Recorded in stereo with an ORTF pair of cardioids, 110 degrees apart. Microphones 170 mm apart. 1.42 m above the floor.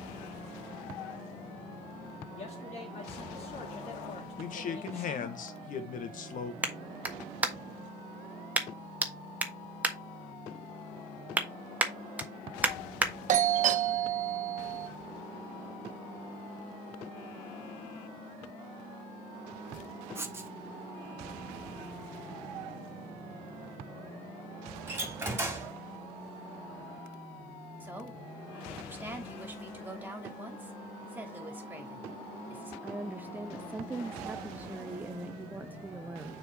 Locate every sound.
2.3 s a man speaking: 55° left, 3 m
4.4 s a man speaking: 55° left, 1.6 m
6.6 s a clap: 10° right, 1.3 m
13.3 s a doorbell: 55° right, 1.0 m
20.1 s writing: 15° right, 1.2 m
24.9 s a door slam: 15° right, 2.5 m
27.8 s a woman speaking: 10° right, 2.5 m
32.8 s a woman speaking: 10° right, 0.7 m